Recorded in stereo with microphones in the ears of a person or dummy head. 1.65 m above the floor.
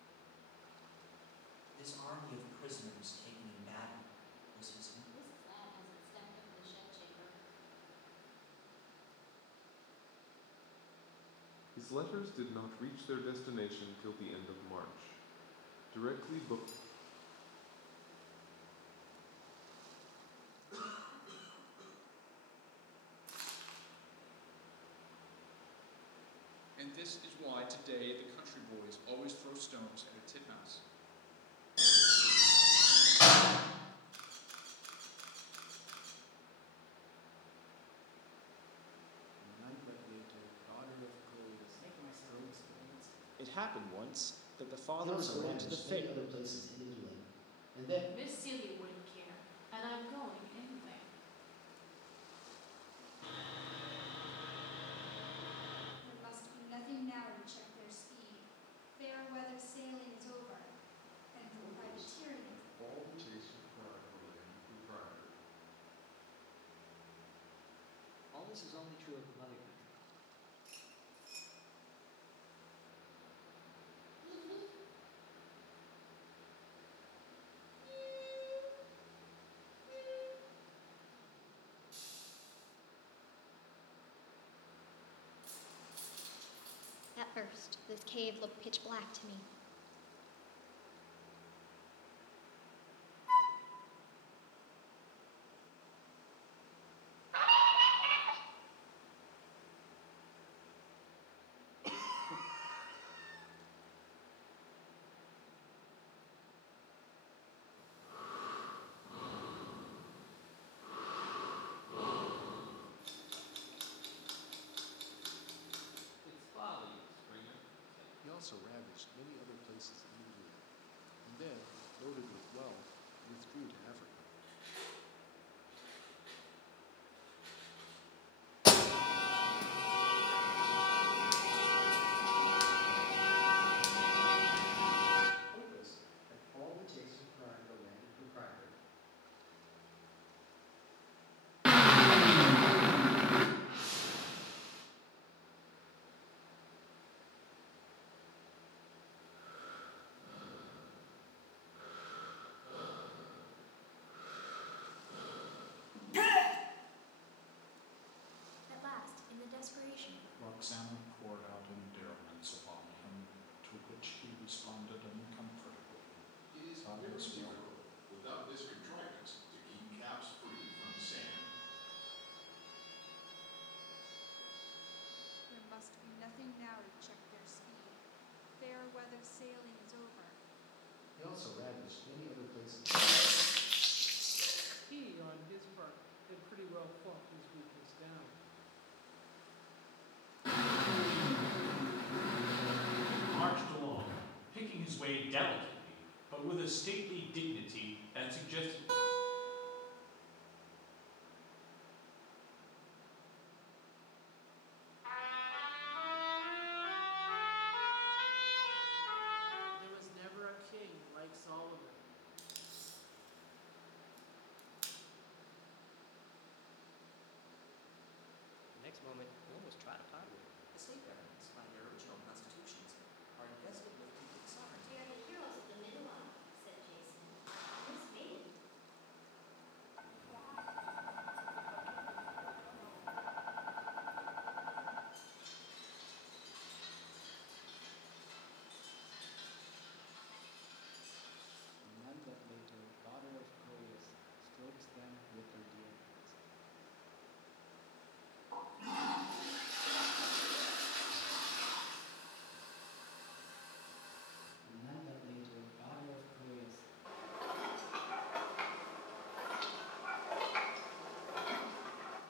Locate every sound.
1.8 s a man speaking: 80° left, 3 m
5.1 s a woman speaking: 65° left (ahead or behind), 2.5 m
11.8 s a man speaking: 75° left (ahead or behind), 0.5 m
16.7 s a bell: 40° left (ahead or behind), 1.5 m
20.7 s a cough: 20° right (ahead or behind), 2.5 m
23.3 s crumpling: 50° right (ahead or behind), 0.8 m
26.8 s a man speaking: 60° right (ahead or behind), 0.9 m
31.8 s a door slam: 20° left (ahead or behind), 1.5 m
34.1 s a camera shutter: 65° right (ahead or behind), 0.8 m
39.4 s a man speaking: 70° right (ahead or behind), 0.7 m
41.7 s a man speaking: 45° right (ahead or behind), 3 m
43.4 s a man speaking: 25° right (ahead or behind), 0.5 m
45.0 s a man speaking: 30° right (ahead or behind), 1.3 m
48.1 s a woman speaking: 10° left (ahead or behind), 2 m
53.2 s sawing: 65° left (ahead or behind), 1.5 m
56.0 s a woman speaking: 85° left, 2 m
61.6 s a man speaking: 35° right (ahead or behind), 1.9 m
68.3 s a man speaking: 10° left (ahead or behind), 1.1 m
70.7 s cutlery clinking: 40° right (ahead or behind), 1.0 m
74.2 s a child speaking: 75° right (ahead or behind), 3 m
77.8 s a squeak: 50° left (ahead or behind), 1.9 m
81.9 s frying: 65° right (ahead or behind), 3 m
85.4 s keys jangling: 55° right (ahead or behind), 1.7 m
87.2 s a woman speaking: 45° left (ahead or behind), 0.5 m
93.3 s a flute: 10° left (ahead or behind), 0.9 m
97.3 s a scream: 45° right (ahead or behind), 0.5 m
101.8 s a cough: 20° right (ahead or behind), 0.8 m
107.8 s breathing: 30° left (ahead or behind), 1.4 m
113.0 s ticking: 35° right (ahead or behind), 0.6 m
116.2 s a man speaking: 50° left (ahead or behind), 0.8 m
118.2 s a man speaking: 80° left, 0.6 m
124.4 s cutlery clinking: 30° right (ahead or behind), 1.3 m
128.7 s an alarm: 25° left (ahead or behind), 0.7 m
135.5 s a man speaking: 30° left (ahead or behind), 2.5 m
141.7 s a drill: 5° right (ahead or behind), 0.7 m
143.6 s a whoosh: 60° right (ahead or behind), 1.9 m
149.1 s breathing: 55° right (ahead or behind), 1.5 m
155.9 s a shout: 45° left (ahead or behind), 1.2 m
158.7 s a woman speaking: 65° right (ahead or behind), 0.9 m
160.4 s a man speaking: 35° left (ahead or behind), 1.2 m
166.5 s a man speaking: 40° right (ahead or behind), 4 m
170.4 s a violin: 65° right (ahead or behind), 1.4 m
175.5 s a woman speaking: 65° left (ahead or behind), 0.5 m
181.2 s a man speaking: 25° left (ahead or behind), 1.7 m
182.8 s a crack: centre (ahead or behind), 1.0 m
184.9 s a woman speaking: 50° right (ahead or behind), 0.6 m
190.4 s a drill: 30° left (ahead or behind), 2.5 m
193.2 s a man speaking: 10° left (ahead or behind), 1.8 m
198.9 s a guitar: 70° right (ahead or behind), 2 m
205.0 s a trumpet: 55° left (ahead or behind), 3.5 m
209.8 s a woman speaking: 60° right (ahead or behind), 0.7 m
212.4 s tape being pulled: 70° right (ahead or behind), 0.6 m
218.7 s a man speaking: 50° left (ahead or behind), 0.6 m
220.7 s a man speaking: 80° left, 1.4 m
224.9 s a woman speaking: 65° left (ahead or behind), 3 m
227.5 s an explosion: 75° left (ahead or behind), 0.9 m
230.0 s tapping: 10° left (ahead or behind), 0.8 m
235.1 s a chime: 45° left (ahead or behind), 2.5 m
241.8 s a man speaking: 30° right (ahead or behind), 0.8 m
248.5 s a toilet flushing: 55° right (ahead or behind), 2.5 m
254.6 s a man speaking: 45° left (ahead or behind), 3.5 m
257.1 s dishes clattering: 5° left (ahead or behind), 0.9 m